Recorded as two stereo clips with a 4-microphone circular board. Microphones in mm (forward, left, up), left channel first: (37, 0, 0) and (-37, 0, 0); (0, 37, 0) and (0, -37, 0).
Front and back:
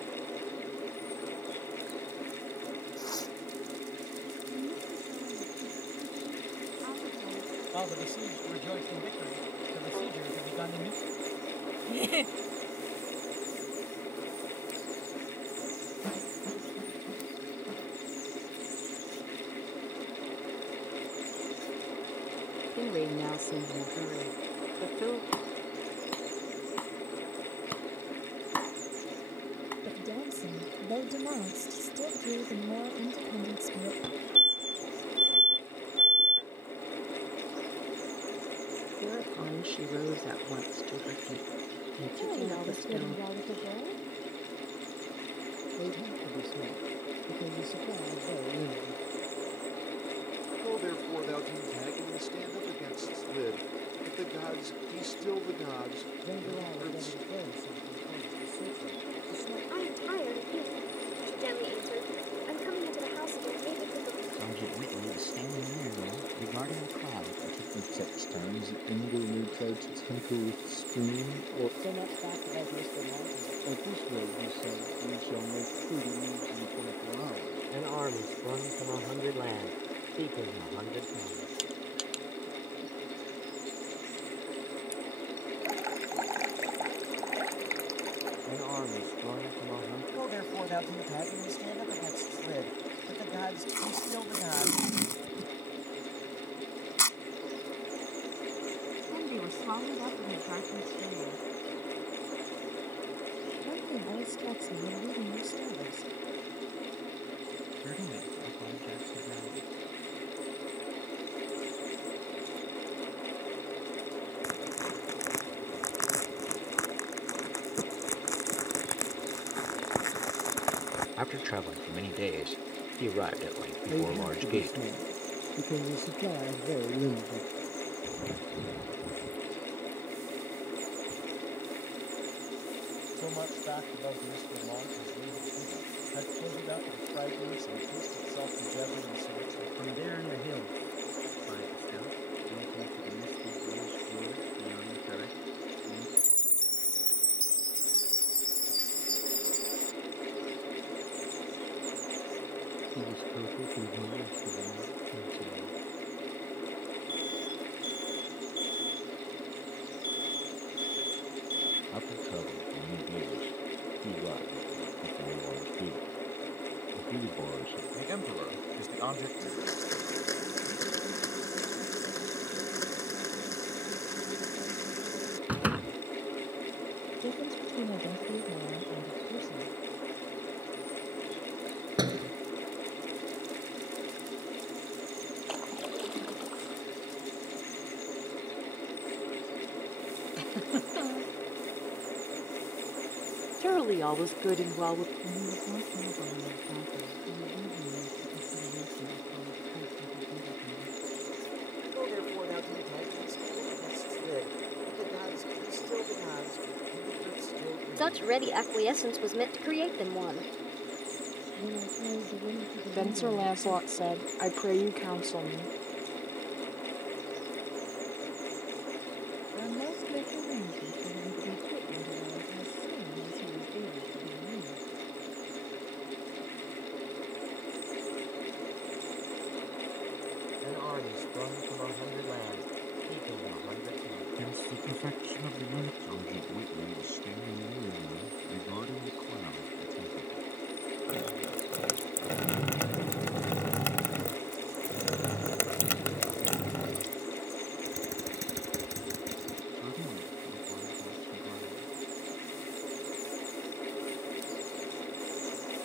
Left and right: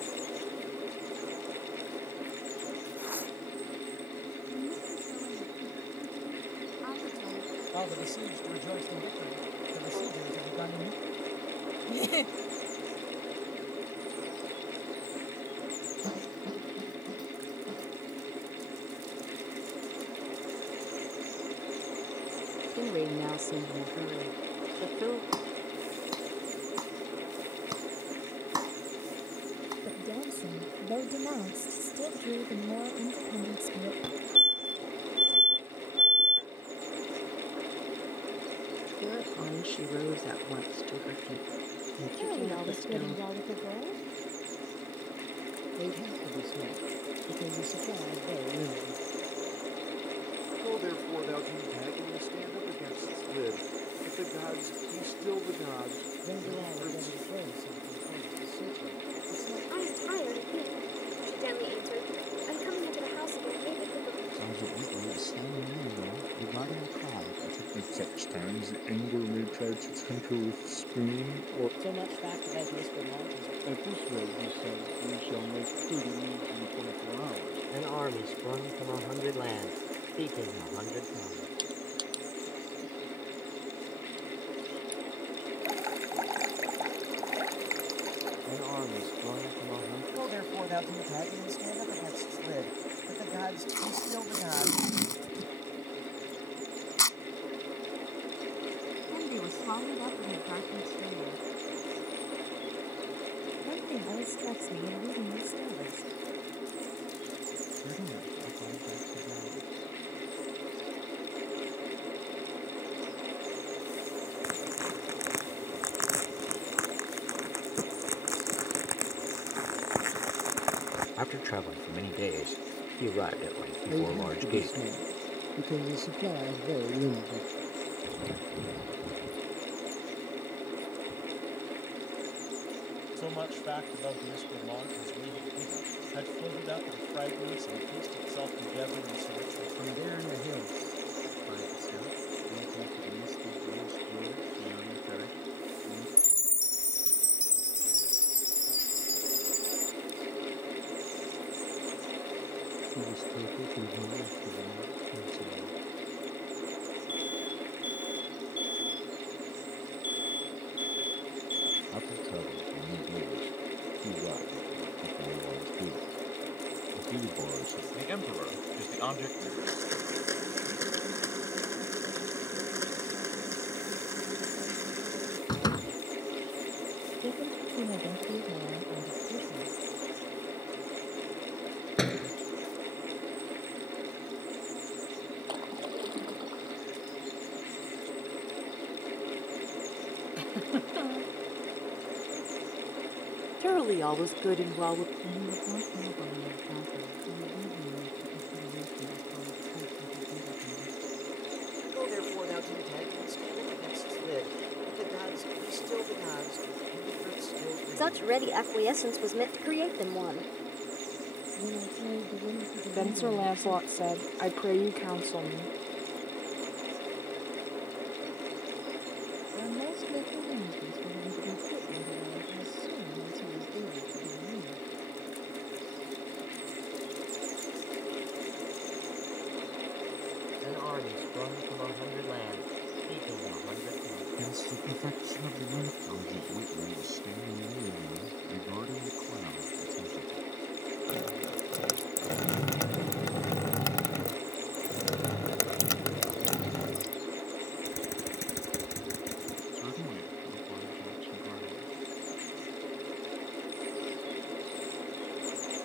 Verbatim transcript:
While the besieged rejoiced in victory, the besiegers have begun in Kinraid now seemed in a hurry, but Phil... But Damson, though denounced, still drew the more independent spirit. Thereupon she rose at once to her feet, and kicking all the stone... They'd have to be flat, because the supply is very limited. Go therefore thou to Tag, and will stand up against Lid. If the gods be still the gods, then the earth is afraid something comes to search you. I am tired of being, she gently answered. I'm coming into the house again, maybe for the... Sergeant Whitley is standing near now, regarding the clouds. The such times the anger may try to conquer with stream, or so much fact as Mister Martin. At this rate, he said, we shall make thirty leagues in twenty-four hours. An army sprung from a hundred lands, speaking a hundred tongues. An army sprung from a hundred... Go therefore thou to Tag, and stand up against Slid, that the gods be still the gods. Swallowed up in a dark interior. One thing always strikes me when reading your stories. Certainly, I'll go back to that. After traveling for many days, he arrived at length before a large gate. Because the supply is very limited. So much fact about Mister Monk and David Peter had floated up in fragments and pieced itself together in solution. From there in the hills, by the south, pointing to the misty bluish field beyond the turret, she was perfectly normal to the north country. After traveling for many days, he arrived before a large gate. The three bars. The Emperor is the object. Difference between identity of man and of person. Surely all was good and well with him. He was once more by my father, and the reason is the consideration of all the types of his independence. Go therefore thou to the Tag, and stand up against Slid, that the gods be still the gods, and the earth still the Such ready acquiescence was meant to create them one. Then Sir Lancelot said, I pray you counsel me. Perfection of the earth, Sergeant Whitley is standing near you, regarding the clouds attentively. Certainly, replied Jackson Garland.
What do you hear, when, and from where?
3.0 s tearing paper: 25° right
4.5 s a woman speaking: 175° right
7.7 s a man speaking: 70° left
9.9 s a piano: 80° right
11.9 s a giggle: 125° left
16.0 s a snare drum: 70° right
22.7 s a woman speaking: 50° right
25.3 s a clap: 60° right
29.9 s a woman speaking: 145° right
34.0 s a fire alarm: 135° right
39.0 s a woman speaking: 140° left
42.2 s a woman speaking: 10° left
45.8 s a man speaking: 5° right
50.6 s a man speaking: 75° right
56.2 s a man speaking: 50° right
59.7 s a woman speaking: 45° left
64.3 s a man speaking: 110° left
67.7 s a man speaking: straight ahead
71.8 s a man speaking: 170° right
73.6 s a man speaking: 160° right
77.7 s a man speaking: 160° left
81.6 s crushing: 100° right
85.6 s dripping: 130° right
88.5 s a man speaking: 120° right
90.1 s a man speaking: 45° right
93.7 s tape being pulled: 50° left
99.1 s a woman speaking: 135° left
103.6 s a woman speaking: 30° left
107.8 s a man speaking: 85° right
114.4 s tearing paper: 40° right
121.2 s a man speaking: 115° left
123.9 s a man speaking: 50° right
128.0 s chewing: 110° right
133.2 s a man speaking: 5° left
139.8 s a man speaking: 60° right
146.2 s a chime: 70° left
152.9 s a man speaking: 110° left
157.1 s an alarm: 20° right
161.9 s a man speaking: 65° right
167.9 s a man speaking: 160° left
169.4 s a blender: 40° right
175.5 s a door slam: 115° left
177.2 s a woman speaking: 25° right
182.0 s a door slam: 175° left
185.5 s a splash: 100° right
190.4 s a giggle: 125° right
193.6 s a woman speaking: 50° left
195.2 s a woman speaking: 150° left
201.9 s a man speaking: straight behind
208.0 s a woman speaking: 120° right
211.6 s a woman speaking: 130° right
212.9 s a woman speaking: 65° left
219.6 s a woman speaking: 55° right
230.6 s a man speaking: 150° right
234.4 s a man speaking: 120° right
236.0 s a man speaking: 50° right
241.1 s dripping: 55° left
247.8 s typing on a keyboard: 140° left
249.7 s a man speaking: 170° right